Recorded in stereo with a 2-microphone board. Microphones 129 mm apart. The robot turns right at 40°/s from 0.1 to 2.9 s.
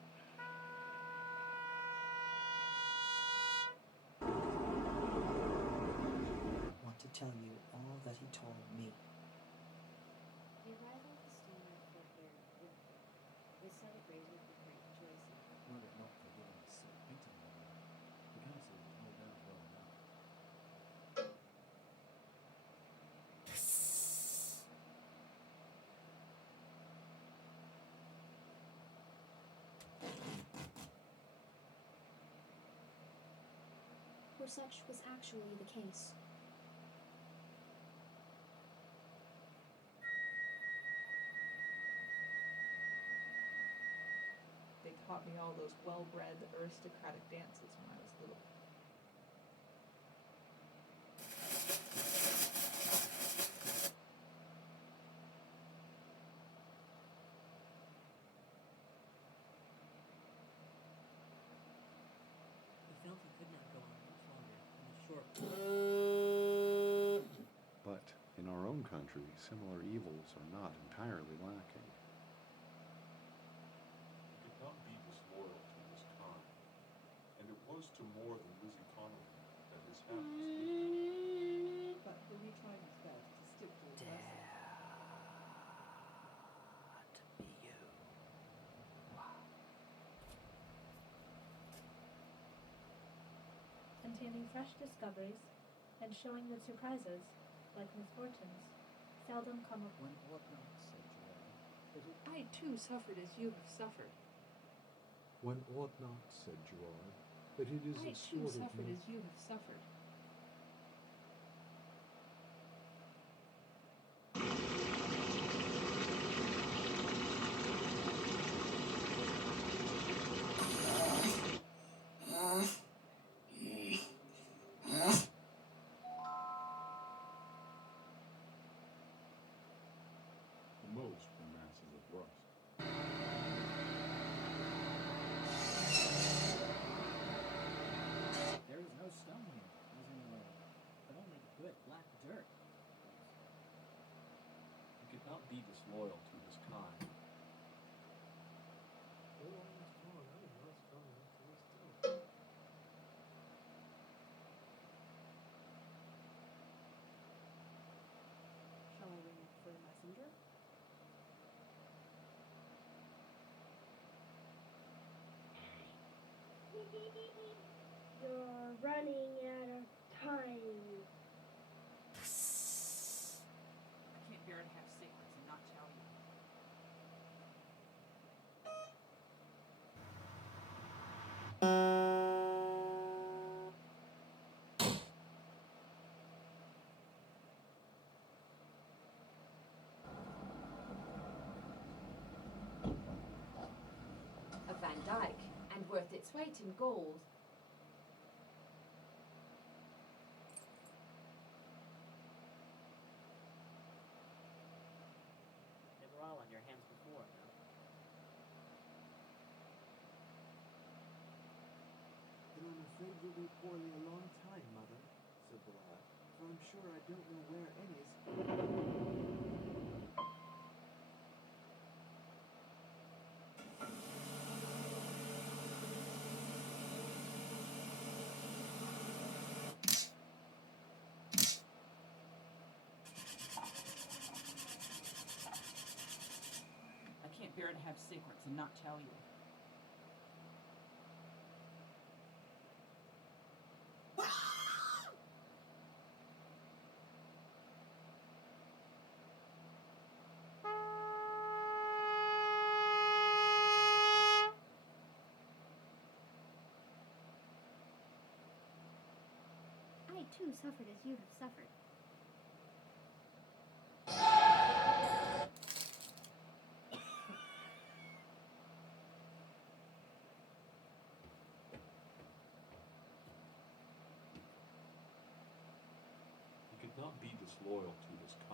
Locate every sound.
0.4 s a trumpet: 150° left, 1.4 m; by 3.8 s 110° right, 1.4 m
4.2 s a door slam: 20° left (ahead or behind), 2.5 m
6.8 s a man speaking: 45° left (ahead or behind), 1.6 m
10.6 s a woman speaking: 60° left (ahead or behind), 1.6 m
15.7 s a man speaking: 65° left (ahead or behind), 1.0 m
21.2 s a cowbell: 20° left (ahead or behind), 2.5 m
23.5 s a hiss: 45° left (ahead or behind), 2.5 m
29.8 s tape being pulled: 30° left (ahead or behind), 1.5 m
34.4 s a woman speaking: 50° left (ahead or behind), 0.9 m
40.0 s a flute: 25° left (ahead or behind), 2.5 m
44.8 s a woman speaking: 55° left (ahead or behind), 1.9 m
51.2 s tearing paper: 70° left (ahead or behind), 1.6 m
62.9 s a man speaking: 70° left (ahead or behind), 1.2 m
65.3 s a phone buzzing: 40° left (ahead or behind), 0.9 m
67.8 s a man speaking: centre (ahead or behind), 0.5 m
74.3 s a man speaking: 50° left (ahead or behind), 2.5 m
80.1 s singing: centre (ahead or behind), 1.0 m
82.0 s a woman speaking: 60° left (ahead or behind), 1.1 m
84.0 s whispering: 15° left (ahead or behind), 0.6 m
90.2 s keys jangling: 20° left (ahead or behind), 2 m
94.0 s a woman speaking: 40° left (ahead or behind), 1.8 m
100.0 s a man speaking: 30° left (ahead or behind), 0.6 m
102.2 s a woman speaking: 90° right, 0.8 m
105.4 s a man speaking: 15° right (ahead or behind), 0.6 m
108.0 s a woman speaking: 55° left (ahead or behind), 1.1 m
114.3 s boiling: 15° left (ahead or behind), 2.5 m
120.6 s breathing: 55° left (ahead or behind), 1.7 m
126.0 s a chime: 35° left (ahead or behind), 0.7 m
130.8 s a man speaking: 60° left (ahead or behind), 2.0 m
132.8 s sawing: 20° left (ahead or behind), 2 m
138.7 s a man speaking: 15° left (ahead or behind), 2 m
145.0 s a man speaking: 40° left (ahead or behind), 1.5 m
146.7 s a drawer: 35° left (ahead or behind), 3 m
149.4 s a man speaking: 35° left (ahead or behind), 2.5 m
152.0 s a cowbell: 25° left (ahead or behind), 2 m
158.9 s a woman speaking: 10° left (ahead or behind), 1.5 m
165.5 s a child speaking: 30° left (ahead or behind), 2.5 m
172.1 s a hiss: centre (ahead or behind), 1.8 m
174.1 s a woman speaking: 20° left (ahead or behind), 2.5 m
178.6 s a doorbell: 60° left (ahead or behind), 2.0 m
180.0 s a bird: 60° left (ahead or behind), 1.0 m
181.6 s a guitar: 65° left (ahead or behind), 0.7 m
184.8 s a gunshot: 40° right (ahead or behind), 0.7 m
190.0 s a door slam: 30° left (ahead or behind), 1.2 m
194.7 s a woman speaking: 30° left (ahead or behind), 2.5 m
200.5 s keys jangling: 5° right (ahead or behind), 0.5 m
206.0 s a man speaking: 10° left (ahead or behind), 1.2 m
212.6 s a man speaking: 15° left (ahead or behind), 1.3 m
218.3 s an explosion: 50° left (ahead or behind), 1.4 m
220.2 s a piano: 15° left (ahead or behind), 1.1 m
223.6 s a hair dryer: 60° left (ahead or behind), 1.9 m
229.8 s dripping: 30° right (ahead or behind), 0.7 m
233.1 s cutlery clinking: 5° left (ahead or behind), 1.6 m
237.2 s a woman speaking: 45° left (ahead or behind), 1.0 m
244.2 s a scream: 65° left (ahead or behind), 2 m
250.6 s a trumpet: 30° left (ahead or behind), 0.9 m
260.1 s a woman speaking: 10° left (ahead or behind), 0.6 m
264.1 s a shout: 25° left (ahead or behind), 1.7 m
265.6 s crushing: 40° right (ahead or behind), 0.8 m
266.9 s a cough: 60° left (ahead or behind), 1.9 m
271.2 s footsteps: 25° right (ahead or behind), 1.7 m; by 274.6 s 30° left (ahead or behind), 1.9 m
276.7 s a man speaking: 65° left (ahead or behind), 1.3 m